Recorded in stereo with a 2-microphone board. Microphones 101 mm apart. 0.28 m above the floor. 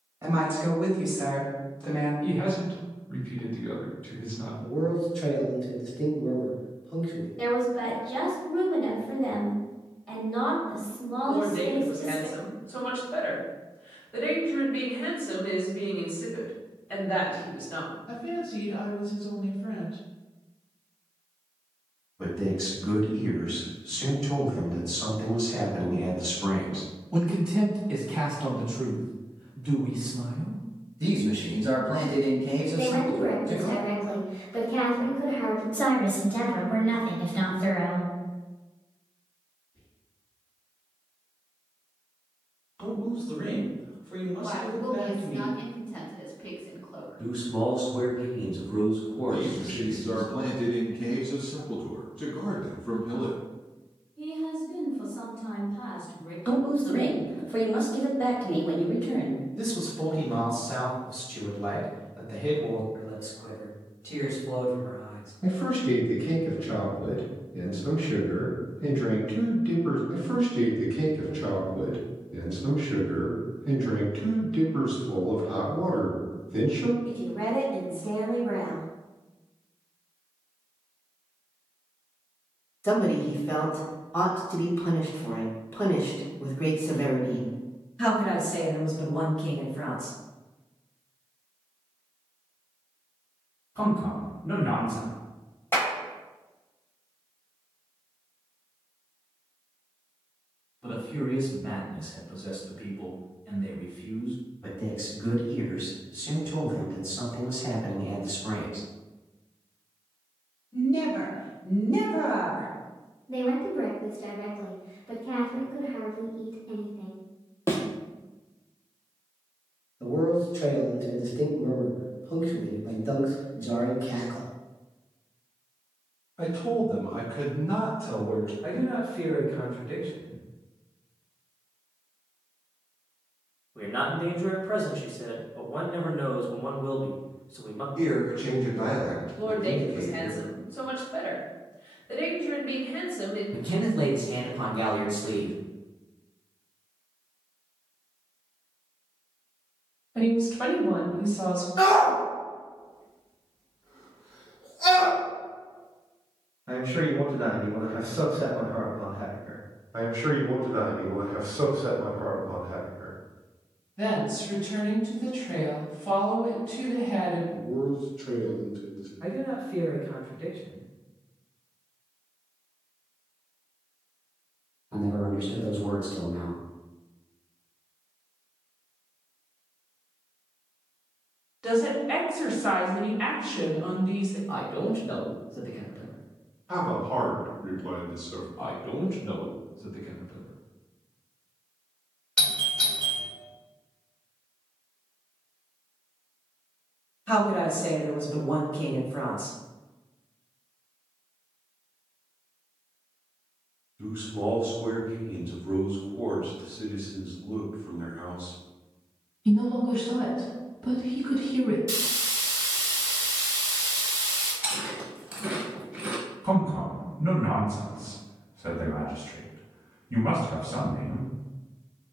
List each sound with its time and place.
0.2 s a woman speaking: 30° right (ahead or behind), 1.4 m; by 2.1 s 20° left (ahead or behind), 1.3 m
2.2 s a man speaking: 15° left (ahead or behind), 1.1 m
4.6 s a man speaking: 5° left (ahead or behind), 1.2 m
7.4 s a woman speaking: 5° left (ahead or behind), 1.4 m
11.3 s a woman speaking: 20° left (ahead or behind), 1.6 m
18.1 s a woman speaking: 55° left (ahead or behind), 1.8 m
22.2 s a man speaking: 5° left (ahead or behind), 1.1 m
27.1 s a man speaking: 10° right (ahead or behind), 1.2 m
31.0 s a man speaking: 35° right (ahead or behind), 1.8 m
32.7 s a woman speaking: 30° left (ahead or behind), 1.3 m
35.7 s a woman speaking: 15° left (ahead or behind), 1.0 m
39.7 s whispering: 30° left (ahead or behind), 1.8 m
42.8 s a woman speaking: 15° left (ahead or behind), 1.5 m
44.4 s a woman speaking: 15° left (ahead or behind), 1.0 m
47.2 s a man speaking: 10° left (ahead or behind), 1.9 m
49.3 s a man speaking: 10° left (ahead or behind), 1.9 m
54.2 s a woman speaking: 15° left (ahead or behind), 1.3 m
56.5 s a woman speaking: 20° left (ahead or behind), 1.2 m
59.6 s a man speaking: centre (ahead or behind), 1.0 m
62.9 s a man speaking: 30° left (ahead or behind), 1.3 m
65.4 s a man speaking: 20° left (ahead or behind), 1.8 m
70.1 s a man speaking: centre (ahead or behind), 1.6 m
77.0 s a woman speaking: 15° left (ahead or behind), 1.1 m
82.8 s a man speaking: 25° left (ahead or behind), 0.9 m
88.0 s a woman speaking: 10° left (ahead or behind), 2.0 m
93.8 s a man speaking: 25° left (ahead or behind), 1.6 m
95.7 s a clap: 20° left (ahead or behind), 0.8 m
100.8 s a man speaking: 10° left (ahead or behind), 1.3 m
104.6 s a man speaking: 25° left (ahead or behind), 1.8 m
110.7 s a woman speaking: 45° left (ahead or behind), 1.8 m
113.3 s a woman speaking: 40° left (ahead or behind), 1.9 m
117.7 s a thud: 25° left (ahead or behind), 0.7 m
120.0 s a man speaking: 25° left (ahead or behind), 1.1 m
126.4 s a man speaking: 30° left (ahead or behind), 1.0 m
128.6 s a man speaking: 10° right (ahead or behind), 1.6 m
133.8 s a man speaking: 20° left (ahead or behind), 0.9 m
137.9 s a man speaking: 30° left (ahead or behind), 1.7 m
139.4 s a woman speaking: 20° left (ahead or behind), 1.3 m
143.5 s a man speaking: 40° right (ahead or behind), 1.2 m
150.2 s a woman speaking: 10° left (ahead or behind), 1.4 m
151.8 s a shout: 50° left (ahead or behind), 1.3 m
156.7 s a man speaking: 30° right (ahead or behind), 1.8 m
159.9 s a man speaking: 35° right (ahead or behind), 1.1 m
164.0 s a woman speaking: 20° left (ahead or behind), 1.9 m
167.5 s a man speaking: 5° left (ahead or behind), 1.1 m
169.2 s a man speaking: 5° right (ahead or behind), 1.0 m
174.9 s a man speaking: 15° right (ahead or behind), 1.3 m
181.6 s a woman speaking: 5° right (ahead or behind), 1.0 m
184.5 s a man speaking: 25° left (ahead or behind), 0.9 m
186.7 s a man speaking: 5° right (ahead or behind), 1.2 m
188.6 s a man speaking: 30° left (ahead or behind), 1.2 m
192.4 s a doorbell: 10° left (ahead or behind), 1.5 m
197.3 s a woman speaking: 15° left (ahead or behind), 1.0 m
204.0 s a man speaking: 20° right (ahead or behind), 1.1 m
209.4 s a woman speaking: 10° left (ahead or behind), 1.8 m
211.9 s frying: 35° right (ahead or behind), 1.0 m
214.6 s chewing: 15° right (ahead or behind), 0.9 m
216.4 s a man speaking: 35° right (ahead or behind), 1.8 m